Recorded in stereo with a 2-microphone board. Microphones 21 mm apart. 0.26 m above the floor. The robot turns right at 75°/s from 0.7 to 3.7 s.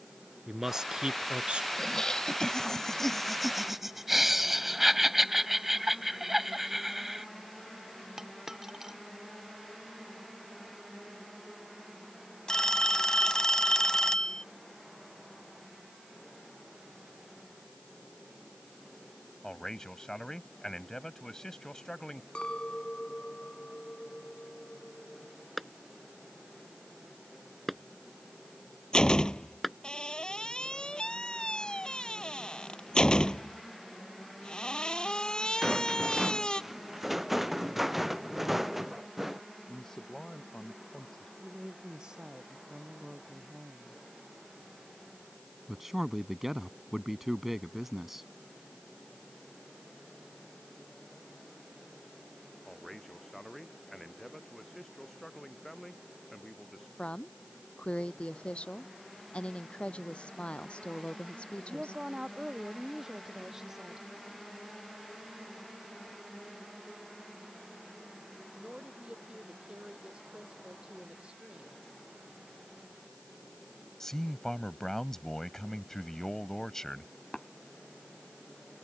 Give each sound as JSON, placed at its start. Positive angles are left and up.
{"t": 0.5, "sound": "a man speaking", "azimuth_deg": -150}
{"t": 1.8, "sound": "laughter", "azimuth_deg": 60}
{"t": 8.2, "sound": "a dropped coin", "side_deg": -20}
{"t": 12.5, "sound": "a phone ringing", "side_deg": 40}
{"t": 19.4, "sound": "a man speaking", "side_deg": 30}
{"t": 22.4, "sound": "a clink", "side_deg": 60}
{"t": 25.6, "sound": "a clap", "side_deg": 0}
{"t": 28.9, "sound": "a door slam", "side_deg": 50}
{"t": 35.6, "sound": "a rattle", "side_deg": -5}
{"t": 39.7, "sound": "a man speaking", "side_deg": 30}
{"t": 41.4, "sound": "a woman speaking", "side_deg": -40}
{"t": 45.7, "sound": "a man speaking", "side_deg": -10}
{"t": 52.6, "sound": "a man speaking", "side_deg": 15}
{"t": 57.0, "sound": "a woman speaking", "side_deg": 75}
{"t": 61.7, "sound": "a woman speaking", "side_deg": -20}
{"t": 68.5, "sound": "a woman speaking", "side_deg": -55}
{"t": 74.0, "sound": "a man speaking", "side_deg": 25}
{"t": 77.3, "sound": "tapping", "side_deg": 40}